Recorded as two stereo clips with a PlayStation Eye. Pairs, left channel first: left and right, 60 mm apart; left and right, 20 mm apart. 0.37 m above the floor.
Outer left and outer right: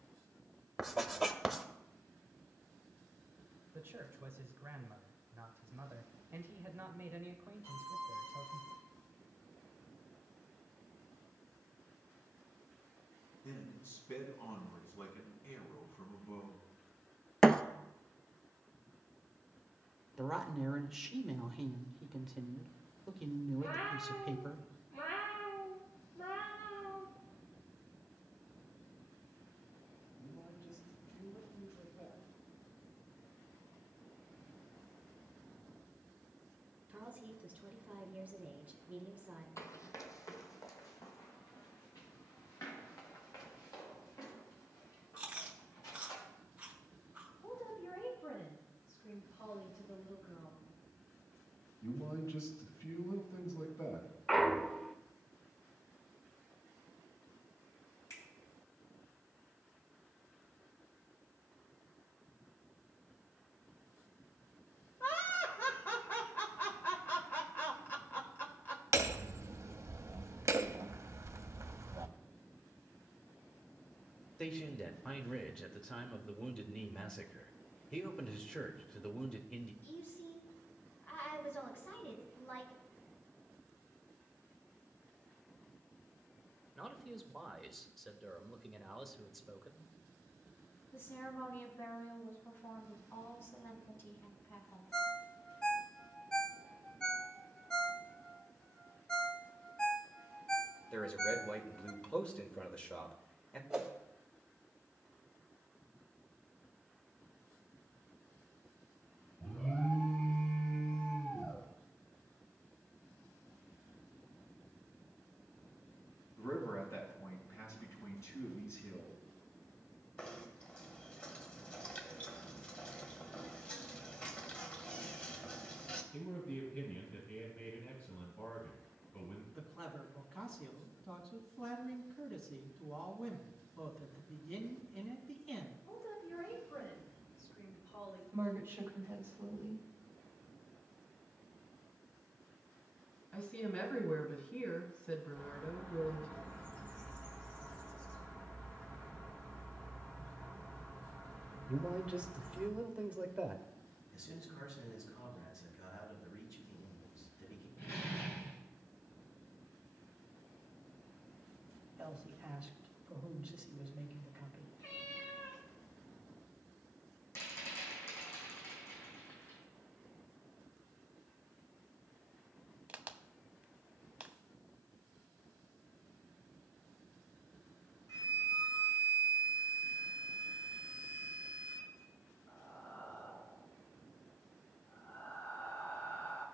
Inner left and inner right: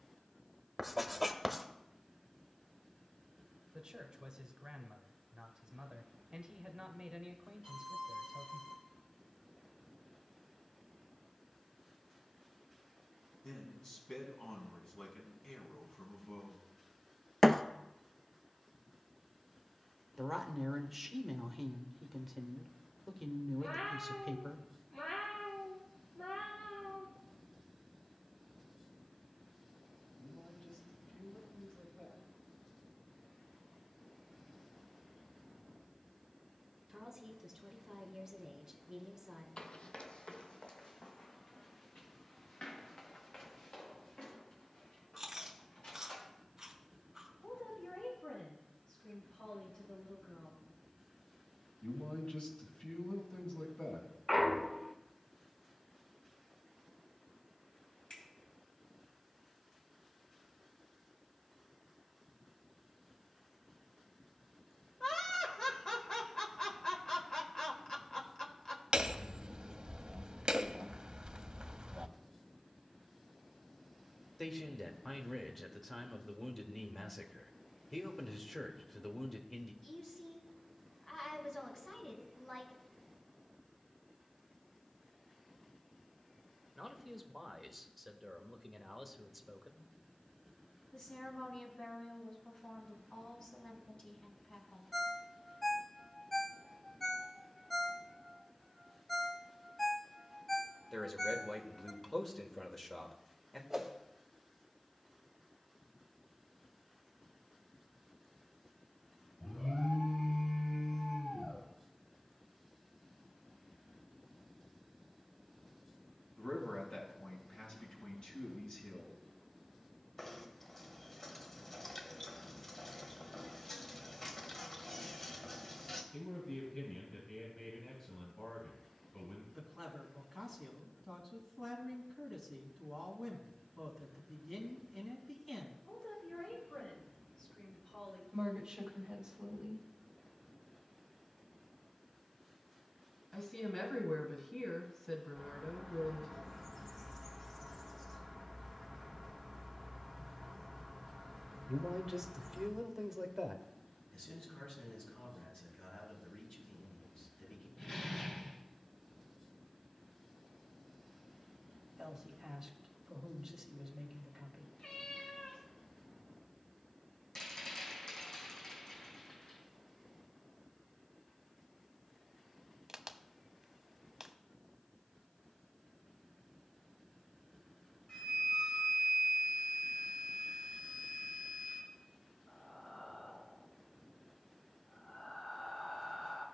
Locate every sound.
0.8 s writing: centre (ahead or behind), 0.8 m
3.7 s a man speaking: 45° right (ahead or behind), 1.1 m
7.6 s a violin: 75° left (ahead or behind), 5 m
13.4 s a man speaking: 40° left (ahead or behind), 2.5 m
17.4 s a thud: 10° left (ahead or behind), 0.6 m
20.2 s a woman speaking: 5° right (ahead or behind), 0.9 m
23.6 s a cat meowing: 60° left (ahead or behind), 4 m
30.2 s a man speaking: 70° left (ahead or behind), 3 m
36.9 s a woman speaking: 25° right (ahead or behind), 1.4 m
39.6 s running footsteps: 60° left (ahead or behind), 0.7 m; by 46.2 s 80° left, 4.5 m
45.2 s chewing: 20° right (ahead or behind), 2 m
47.4 s a woman speaking: 70° left (ahead or behind), 3 m
51.8 s a man speaking: 65° left (ahead or behind), 2.5 m
54.3 s a clunk: 5° left (ahead or behind), 0.5 m
58.1 s a finger snap: 60° left (ahead or behind), 2.5 m
65.0 s laughter: 40° left (ahead or behind), 1.4 m
68.9 s hammering: 55° right (ahead or behind), 0.5 m
74.4 s a man speaking: 15° left (ahead or behind), 1.0 m
79.8 s a woman speaking: 35° left (ahead or behind), 3 m
86.8 s a man speaking: centre (ahead or behind), 0.9 m
90.9 s a woman speaking: 45° left (ahead or behind), 3 m
94.9 s a ringtone: 10° left (ahead or behind), 0.6 m
100.9 s a man speaking: 15° left (ahead or behind), 1.2 m
103.7 s a whoosh: 10° right (ahead or behind), 2 m
109.4 s an alarm: 20° left (ahead or behind), 1.6 m
116.4 s a man speaking: 60° left (ahead or behind), 3.5 m
120.2 s knocking: 25° left (ahead or behind), 1.7 m
126.1 s a man speaking: 30° left (ahead or behind), 2 m
129.5 s a man speaking: 15° left (ahead or behind), 2.5 m
135.8 s a woman speaking: 60° left (ahead or behind), 4 m
138.3 s a woman speaking: 40° right (ahead or behind), 2.0 m
143.3 s a woman speaking: 25° left (ahead or behind), 1.8 m
145.3 s a bird: 25° left (ahead or behind), 4 m
151.7 s a man speaking: 20° right (ahead or behind), 1.0 m
154.1 s a man speaking: 75° left (ahead or behind), 5 m
157.8 s a door slam: 50° left (ahead or behind), 3.5 m
162.0 s a man speaking: 20° right (ahead or behind), 1.8 m
164.8 s a cat meowing: 75° left (ahead or behind), 1.9 m
167.3 s a rattle: 45° left (ahead or behind), 4 m
172.9 s a crack: 25° right (ahead or behind), 0.6 m
178.1 s a flute: 75° left (ahead or behind), 5 m
182.5 s breathing: 40° left (ahead or behind), 3 m